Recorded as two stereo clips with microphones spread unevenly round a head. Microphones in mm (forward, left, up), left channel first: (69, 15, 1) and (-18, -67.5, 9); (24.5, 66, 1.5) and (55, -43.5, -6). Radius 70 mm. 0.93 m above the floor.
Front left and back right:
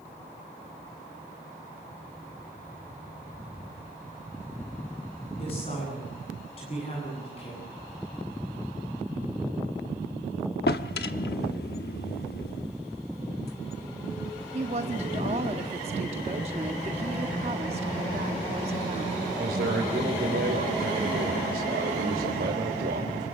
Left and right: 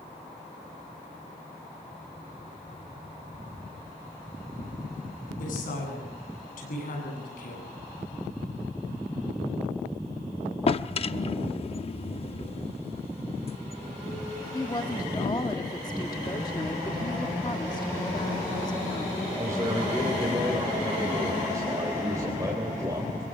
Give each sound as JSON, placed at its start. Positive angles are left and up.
{"t": 5.4, "sound": "a woman speaking", "azimuth_deg": 100, "distance_m": 8.5}
{"t": 10.7, "sound": "a drawer", "azimuth_deg": 70, "distance_m": 0.9}
{"t": 14.5, "sound": "a woman speaking", "azimuth_deg": 170, "distance_m": 1.5}
{"t": 19.4, "sound": "a man speaking", "azimuth_deg": -145, "distance_m": 3.5}